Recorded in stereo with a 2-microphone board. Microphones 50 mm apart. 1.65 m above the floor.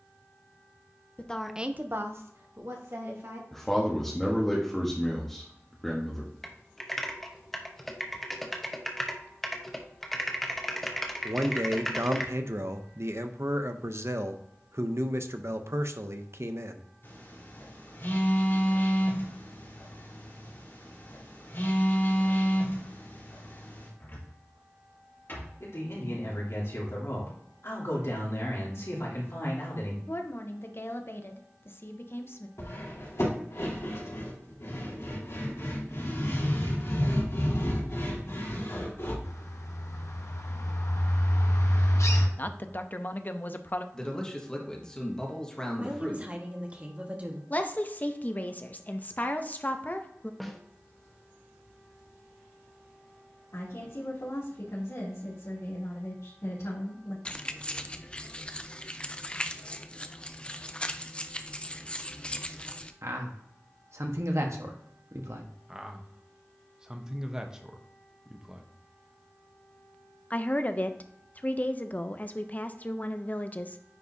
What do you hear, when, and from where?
1.2 s a woman speaking: 30° left (ahead or behind), 0.7 m; by 3.4 s 65° right (ahead or behind), 2.5 m
3.5 s a man speaking: 5° left (ahead or behind), 1.2 m
6.4 s typing on a keyboard: 5° left (ahead or behind), 0.9 m
11.2 s a man speaking: 65° right (ahead or behind), 0.7 m
17.0 s a phone buzzing: 50° left (ahead or behind), 3.5 m
24.0 s a cupboard door: 45° left (ahead or behind), 2.5 m
25.6 s a man speaking: 70° left (ahead or behind), 3 m
30.1 s a woman speaking: 50° left (ahead or behind), 0.8 m
32.6 s cutlery clinking: 75° left (ahead or behind), 3.5 m
39.2 s a bird: 75° left (ahead or behind), 1.0 m
42.4 s a man speaking: 40° left (ahead or behind), 0.6 m
43.9 s a man speaking: 15° left (ahead or behind), 1.3 m
45.8 s a woman speaking: 30° right (ahead or behind), 1.4 m
47.5 s a woman speaking: 35° left (ahead or behind), 0.7 m
50.4 s a snare drum: 5° left (ahead or behind), 1.0 m
53.5 s a woman speaking: 75° left (ahead or behind), 2.5 m
57.2 s keys jangling: 25° left (ahead or behind), 0.5 m
63.0 s a man speaking: 70° right (ahead or behind), 1.2 m
65.7 s a man speaking: 10° right (ahead or behind), 0.9 m
70.3 s a woman speaking: 35° left (ahead or behind), 0.5 m